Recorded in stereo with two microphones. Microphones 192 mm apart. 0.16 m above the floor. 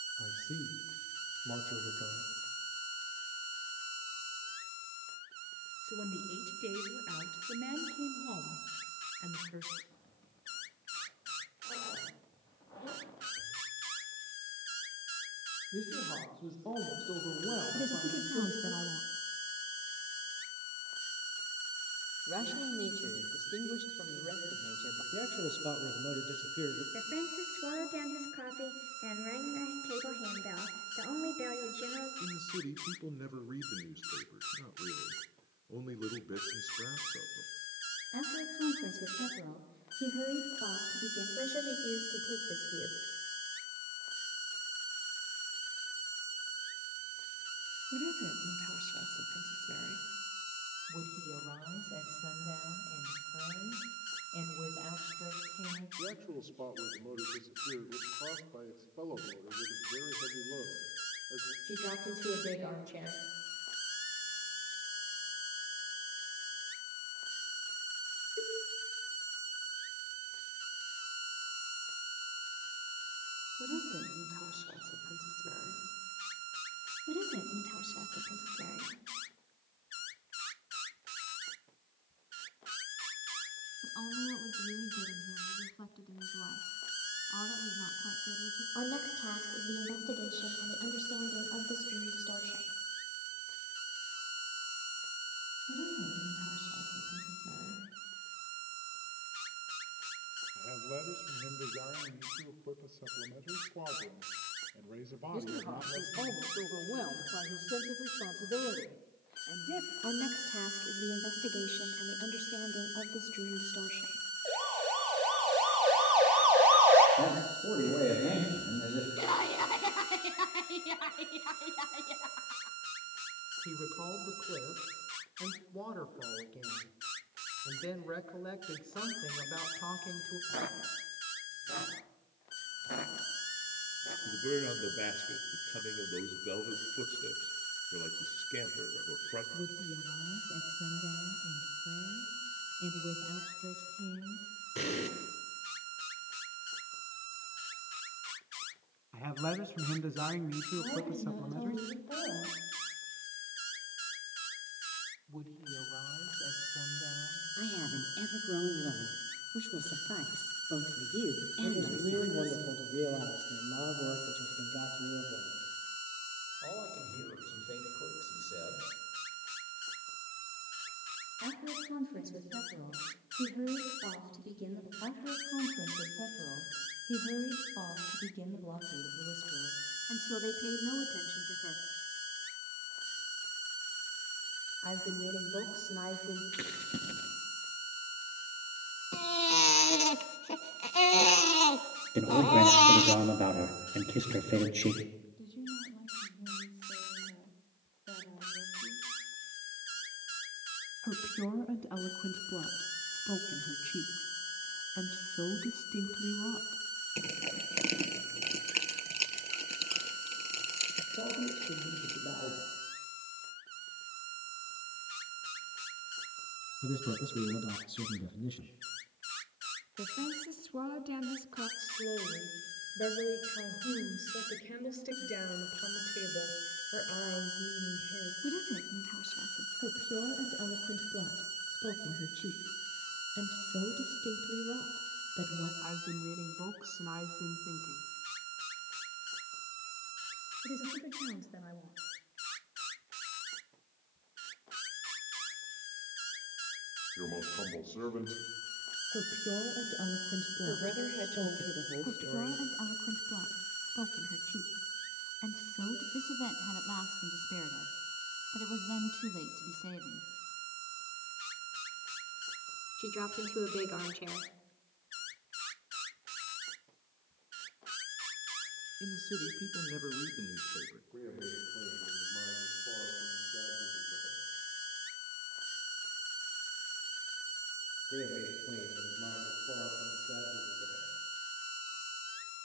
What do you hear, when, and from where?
0.2 s a man speaking: 40° right (ahead or behind), 5 m
5.8 s a woman speaking: 60° right (ahead or behind), 3 m
9.9 s a zipper: 15° left (ahead or behind), 9 m
15.7 s a woman speaking: centre (ahead or behind), 5.5 m
17.7 s a woman speaking: 30° right (ahead or behind), 1.1 m
22.3 s a man speaking: 60° right (ahead or behind), 5 m
25.1 s a man speaking: 25° right (ahead or behind), 2.5 m
26.9 s a woman speaking: 10° right (ahead or behind), 3 m
32.2 s a man speaking: 20° right (ahead or behind), 1.6 m
38.1 s a woman speaking: 55° right (ahead or behind), 5 m
41.4 s a woman speaking: 15° right (ahead or behind), 2.5 m
47.9 s a woman speaking: 50° right (ahead or behind), 3 m
50.9 s a woman speaking: 10° left (ahead or behind), 5 m
56.0 s a man speaking: 45° right (ahead or behind), 4 m
61.6 s a woman speaking: 40° right (ahead or behind), 8 m
68.4 s a cowbell: 15° right (ahead or behind), 1.6 m
73.6 s a woman speaking: 80° right, 6.5 m
77.1 s a woman speaking: 70° right (ahead or behind), 4 m
83.8 s a woman speaking: 25° left (ahead or behind), 1.7 m
88.8 s a woman speaking: 15° left (ahead or behind), 6.5 m
95.7 s a woman speaking: 40° left (ahead or behind), 6.5 m
100.5 s a man speaking: 60° right (ahead or behind), 3 m
105.3 s a woman speaking: 60° right (ahead or behind), 4 m
110.0 s a woman speaking: 60° right (ahead or behind), 4 m
114.5 s a siren: 10° left (ahead or behind), 5.5 m; by 117.1 s 10° right (ahead or behind), 6.5 m
117.2 s a man speaking: 15° left (ahead or behind), 8 m
119.2 s laughter: 25° left (ahead or behind), 1.4 m
123.7 s a woman speaking: 5° left (ahead or behind), 1.9 m
130.5 s footsteps: 80° right, 2.5 m; by 134.2 s 55° right (ahead or behind), 3.5 m
134.2 s a man speaking: 45° right (ahead or behind), 2.5 m
139.5 s a woman speaking: 25° right (ahead or behind), 4.5 m
144.8 s an explosion: 40° left (ahead or behind), 2 m
149.1 s a man speaking: 15° right (ahead or behind), 1.3 m
150.8 s a woman speaking: 40° left (ahead or behind), 5.5 m
155.3 s a woman speaking: 40° right (ahead or behind), 4 m
157.6 s a woman speaking: 25° right (ahead or behind), 2.5 m
161.6 s a man speaking: 70° right (ahead or behind), 5.5 m
166.6 s a man speaking: 35° left (ahead or behind), 6.5 m
171.4 s a woman speaking: 50° right (ahead or behind), 6.5 m
175.0 s a woman speaking: 15° left (ahead or behind), 5 m
180.1 s a woman speaking: 20° left (ahead or behind), 1.4 m
184.8 s a woman speaking: 75° right (ahead or behind), 7 m
186.5 s a crack: 55° right (ahead or behind), 8.5 m
189.1 s a baby crying: 35° left (ahead or behind), 0.9 m
192.2 s a man speaking: 35° right (ahead or behind), 2.5 m
195.4 s a woman speaking: 25° left (ahead or behind), 4.5 m
201.0 s a woman speaking: 10° left (ahead or behind), 1.2 m
207.2 s crushing: 35° right (ahead or behind), 1.5 m
211.2 s a man speaking: 50° left (ahead or behind), 5 m
216.8 s a man speaking: 20° left (ahead or behind), 1.5 m
220.0 s a woman speaking: 30° right (ahead or behind), 1.5 m
221.8 s a woman speaking: 45° left (ahead or behind), 2 m
228.4 s a woman speaking: 35° left (ahead or behind), 1.4 m
229.8 s a woman speaking: 25° right (ahead or behind), 2.0 m
235.8 s a woman speaking: 15° right (ahead or behind), 1.3 m
240.6 s a woman speaking: 15° left (ahead or behind), 2.5 m
247.2 s a man speaking: 10° left (ahead or behind), 5 m
249.1 s a woman speaking: 20° right (ahead or behind), 2.5 m
250.7 s a woman speaking: 60° right (ahead or behind), 3.5 m
252.0 s a woman speaking: 15° left (ahead or behind), 1.1 m
256.1 s a woman speaking: 20° left (ahead or behind), 1.1 m
263.0 s a woman speaking: 10° left (ahead or behind), 1.4 m
269.0 s a man speaking: 20° right (ahead or behind), 1.3 m
271.1 s a man speaking: 5° right (ahead or behind), 8 m
278.1 s a man speaking: 55° right (ahead or behind), 9.5 m